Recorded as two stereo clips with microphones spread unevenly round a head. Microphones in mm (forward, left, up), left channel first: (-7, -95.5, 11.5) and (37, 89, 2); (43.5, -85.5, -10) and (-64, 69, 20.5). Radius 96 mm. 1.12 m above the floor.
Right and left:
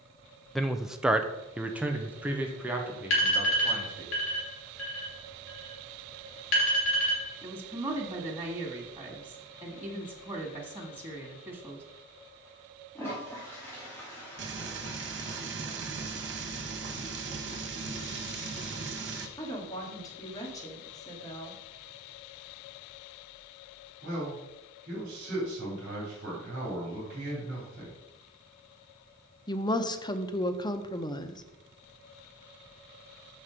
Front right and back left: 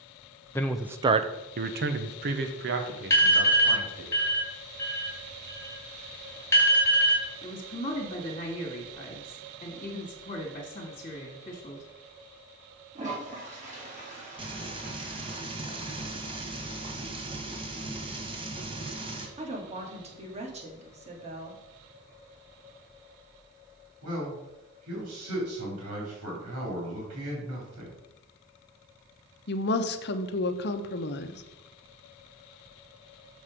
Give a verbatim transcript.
Then with a start he returned to his previous preoccupation about the flying field. It was promoted by the Nairi tribes, and even supported by some Assyrian officials. "I don't want him to be wretched," said Belle. "Well, he'll sit sometimes for an hour looking at nothing." "You must come to a compromise."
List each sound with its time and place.
0.6 s a man speaking: 10° right, 0.5 m; by 4.1 s 160° left, 2 m
3.1 s an alarm: 130° right, 3 m
7.4 s a woman speaking: 5° left, 1.5 m
12.9 s a toilet flushing: straight behind, 2.5 m
14.4 s frying: 60° left, 1.4 m
19.4 s a woman speaking: 175° right, 2 m
24.0 s a man speaking: 125° left, 3 m
29.5 s a woman speaking: 35° right, 0.7 m